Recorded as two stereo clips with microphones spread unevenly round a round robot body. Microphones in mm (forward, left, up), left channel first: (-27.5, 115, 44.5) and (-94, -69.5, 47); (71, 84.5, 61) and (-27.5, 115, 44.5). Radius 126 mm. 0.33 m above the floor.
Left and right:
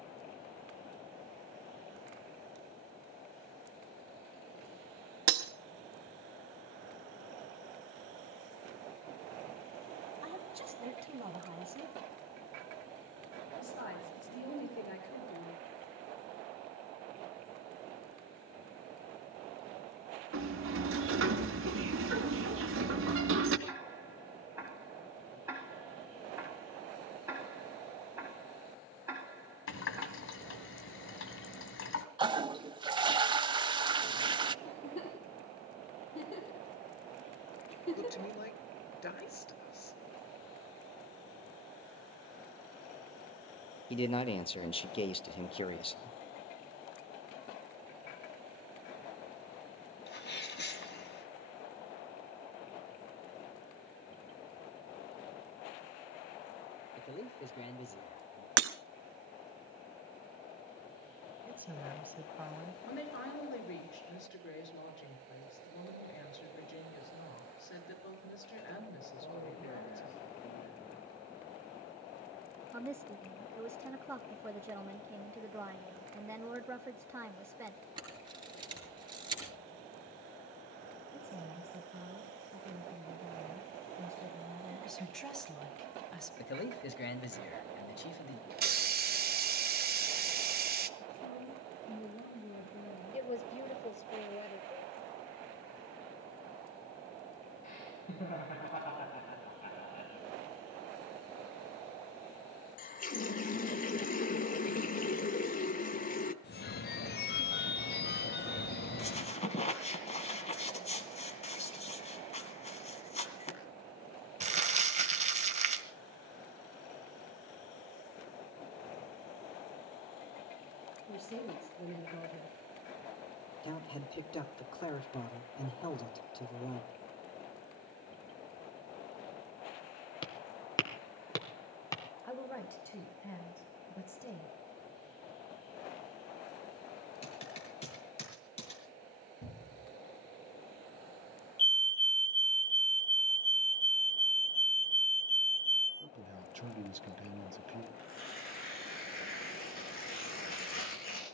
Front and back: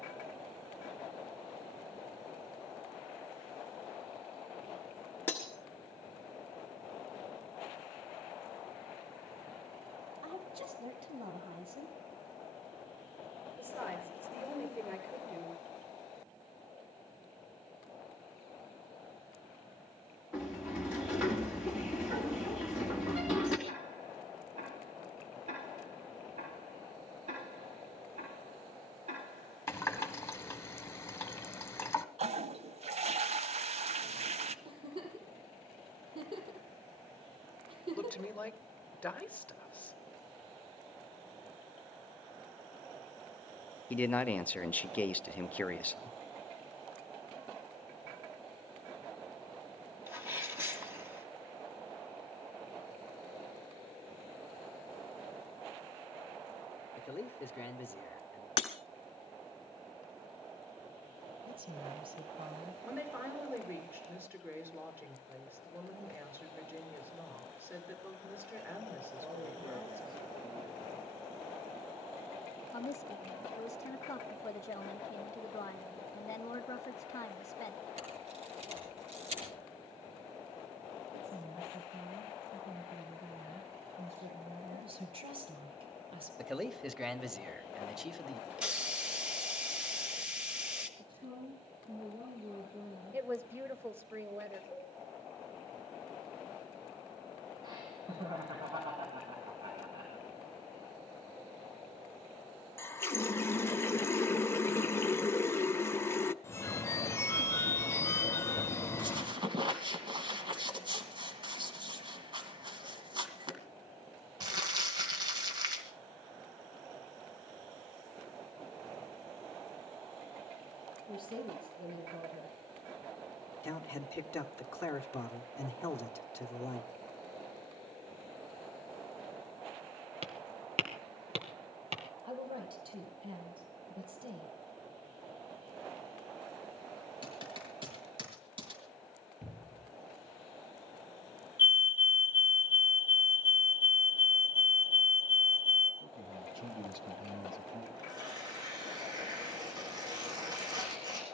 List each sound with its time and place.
5.3 s breaking glass: 95° right, 1.1 m
10.2 s a woman speaking: 170° right, 3 m
13.6 s a woman speaking: 95° left, 9.5 m
20.3 s a sliding door: 115° right, 2.5 m
23.7 s ticking: 175° left, 7.5 m
29.7 s a running tap: 55° left, 1.8 m
32.2 s a toilet flushing: straight behind, 0.6 m
34.6 s a giggle: 130° left, 3.5 m
38.0 s a woman speaking: 60° left, 1.7 m
43.9 s a man speaking: 60° left, 0.9 m
50.1 s a sneeze: 100° left, 3.5 m
57.0 s a man speaking: 50° left, 1.2 m
58.6 s breaking glass: 70° right, 0.9 m
61.5 s a woman speaking: 170° left, 2 m
62.8 s a woman speaking: 90° left, 5.5 m
69.1 s a man speaking: 120° left, 6.5 m
72.7 s a woman speaking: 50° right, 0.9 m
78.0 s a camera shutter: straight behind, 7 m
81.1 s a woman speaking: 175° left, 7 m
84.7 s a woman speaking: 155° left, 3 m
86.4 s a man speaking: 85° left, 1.5 m
88.5 s a hiss: 125° right, 1.3 m
91.0 s a woman speaking: 130° left, 6.5 m
93.1 s a woman speaking: 110° left, 2 m
94.7 s a cowbell: 165° right, 6.5 m
97.6 s laughter: 120° left, 4.5 m
102.8 s a running tap: 50° left, 0.9 m
106.4 s a phone ringing: 55° left, 0.7 m
109.0 s a squeak: 125° left, 2.5 m
114.4 s crumpling: 160° right, 1.9 m
121.1 s a woman speaking: 130° left, 7.5 m
123.6 s a man speaking: 40° left, 1.2 m
130.2 s footsteps: 135° left, 1.7 m; by 132.0 s 145° left, 3.5 m
132.2 s a woman speaking: 145° left, 2.5 m
137.2 s typing on a keyboard: 130° left, 6 m
139.4 s a cupboard door: 80° left, 2.5 m
141.6 s a fire alarm: 105° left, 3.5 m
146.0 s a man speaking: 160° right, 2 m
147.9 s tearing paper: 115° left, 6 m